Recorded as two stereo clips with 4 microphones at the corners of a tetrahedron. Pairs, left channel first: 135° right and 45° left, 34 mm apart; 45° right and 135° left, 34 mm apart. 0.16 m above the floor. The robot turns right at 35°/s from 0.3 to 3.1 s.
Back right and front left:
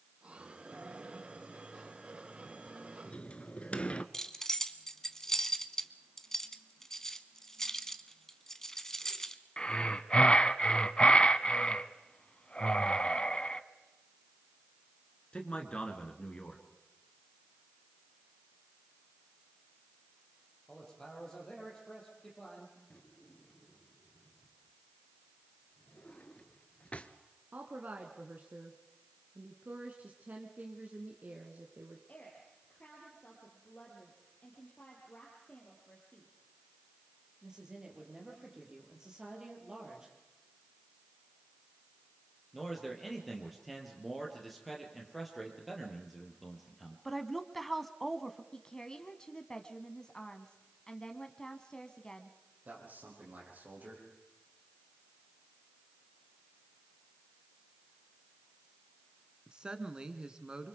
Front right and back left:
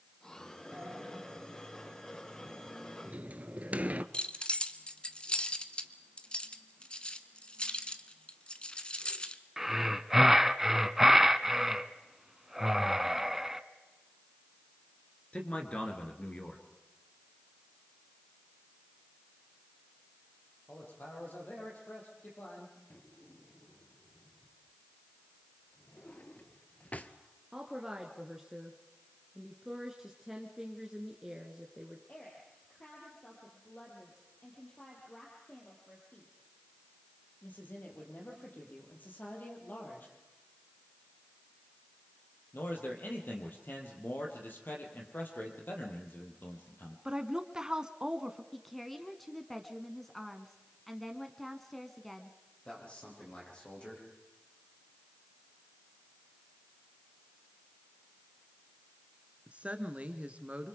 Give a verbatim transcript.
Take Mike Donovan of New York. All its powers are there expressed, you find. I'll provide for her, sir. And he flourished his ten fingers in the air as if they were... Eric crowned himself with blood roots and contrived grass sandals for his feet. Missus Innet would never forgive you, and society at large. Nor is there anything which tends more to discredit and frustrate the better means of influencing Hunt. But I've looked the house over for... He carried her to the bedroom in his arms, and then went downstairs again. That was something like a soldier. Suddenly, his mode of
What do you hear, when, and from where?
0.7 s a sliding door: 90° left, 0.8 m; by 4.0 s 170° left, 0.8 m
4.1 s keys jangling: 70° right, 0.9 m
9.6 s breathing: 150° right, 0.8 m
15.3 s a man speaking: 85° right, 2.5 m
20.7 s a man speaking: 65° right, 6.5 m
22.9 s a drawer: 85° right, 1.0 m
27.5 s a woman speaking: 55° left, 1.6 m
32.1 s a woman speaking: 90° right, 4 m
37.4 s a woman speaking: 25° right, 5 m
42.5 s a man speaking: 45° right, 4 m
47.0 s a woman speaking: 140° left, 1.1 m
48.5 s a woman speaking: 115° right, 1.1 m
52.6 s a man speaking: 10° left, 8 m
59.5 s a woman speaking: 100° left, 1.5 m